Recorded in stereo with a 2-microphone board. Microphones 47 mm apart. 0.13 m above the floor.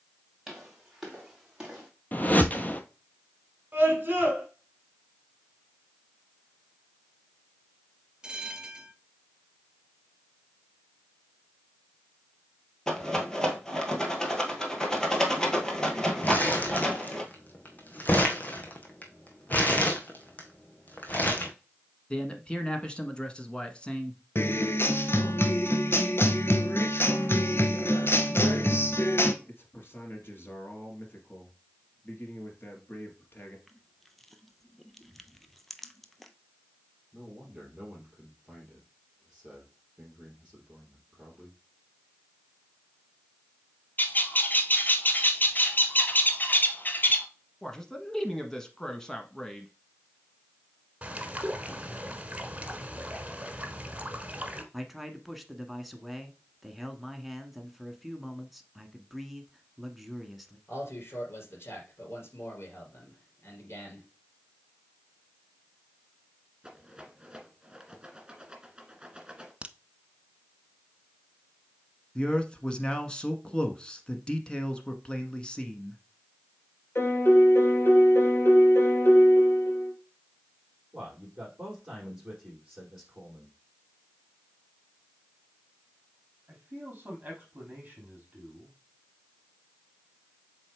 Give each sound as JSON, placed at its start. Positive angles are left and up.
{"t": 0.5, "sound": "footsteps", "side_deg": -10, "distance_m": 4.5}
{"t": 2.1, "sound": "a whoosh", "side_deg": 35, "distance_m": 0.9}
{"t": 3.7, "sound": "a scream", "side_deg": -35, "distance_m": 4.5}
{"t": 8.2, "sound": "a bell", "side_deg": -20, "distance_m": 0.7}
{"t": 12.9, "sound": "a rattle", "side_deg": 15, "distance_m": 1.7}
{"t": 16.2, "sound": "crumpling", "side_deg": 35, "distance_m": 1.3}
{"t": 22.1, "sound": "a man speaking", "side_deg": 20, "distance_m": 1.1}
{"t": 24.4, "sound": "a guitar", "side_deg": 55, "distance_m": 0.8}
{"t": 29.4, "sound": "a man speaking", "side_deg": 50, "distance_m": 3.0}
{"t": 33.7, "sound": "crushing", "side_deg": 5, "distance_m": 0.6}
{"t": 37.1, "sound": "a man speaking", "side_deg": -20, "distance_m": 4.0}
{"t": 44.0, "sound": "a bird", "side_deg": 40, "distance_m": 0.9}
{"t": 47.6, "sound": "a man speaking", "side_deg": 15, "distance_m": 1.1}
{"t": 51.0, "sound": "a bird", "side_deg": -25, "distance_m": 1.1}
{"t": 54.7, "sound": "a man speaking", "side_deg": 0, "distance_m": 1.0}
{"t": 60.7, "sound": "a man speaking", "side_deg": 55, "distance_m": 3.0}
{"t": 66.6, "sound": "a rattle", "side_deg": -15, "distance_m": 1.8}
{"t": 69.6, "sound": "a crack", "side_deg": -25, "distance_m": 0.6}
{"t": 72.2, "sound": "a man speaking", "side_deg": 20, "distance_m": 1.1}
{"t": 77.0, "sound": "a piano", "side_deg": 50, "distance_m": 2.0}
{"t": 80.9, "sound": "a man speaking", "side_deg": -20, "distance_m": 4.0}
{"t": 86.5, "sound": "a man speaking", "side_deg": -35, "distance_m": 4.0}